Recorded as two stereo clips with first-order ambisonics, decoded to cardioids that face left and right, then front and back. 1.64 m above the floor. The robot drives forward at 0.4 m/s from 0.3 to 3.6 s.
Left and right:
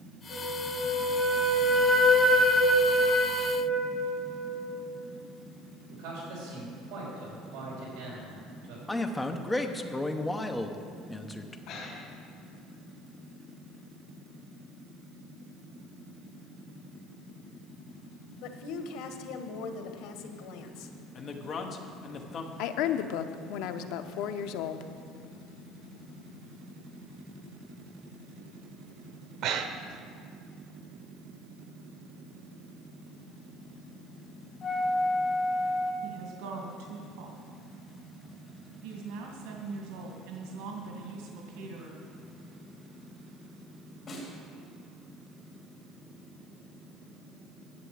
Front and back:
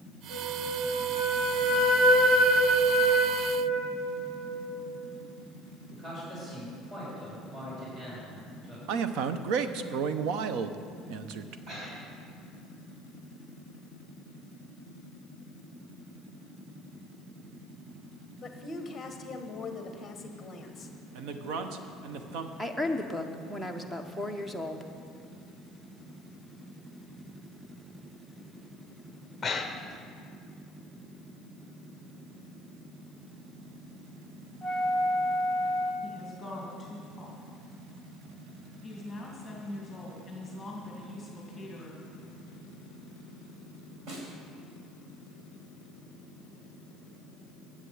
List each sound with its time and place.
0.3 s a flute: 175° left, 4.5 m
5.9 s a man speaking: 110° right, 3.5 m
8.9 s a man speaking: 170° left, 0.7 m
11.7 s breathing: 130° left, 3.5 m
18.4 s a woman speaking: 75° left, 1.2 m
21.1 s a man speaking: 150° left, 1.1 m
22.6 s a woman speaking: 95° left, 0.7 m
29.4 s breathing: 70° right, 0.7 m
34.6 s a flute: 115° left, 1.2 m
36.0 s a woman speaking: 90° right, 2.5 m
38.8 s a woman speaking: 90° right, 2.0 m
44.1 s a snare drum: 150° left, 2 m